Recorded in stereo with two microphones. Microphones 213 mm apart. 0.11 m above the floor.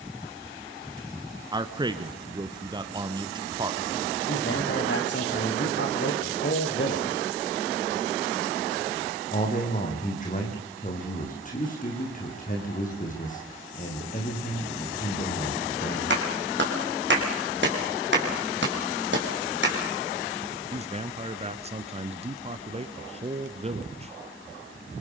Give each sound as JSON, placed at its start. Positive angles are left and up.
{"t": 1.5, "sound": "a man speaking", "side_deg": -20, "distance_m": 1.1}
{"t": 4.3, "sound": "a man speaking", "side_deg": 55, "distance_m": 5.0}
{"t": 9.3, "sound": "a man speaking", "side_deg": 35, "distance_m": 5.5}
{"t": 16.1, "sound": "a clap", "side_deg": -55, "distance_m": 4.0}
{"t": 20.7, "sound": "a man speaking", "side_deg": -25, "distance_m": 1.2}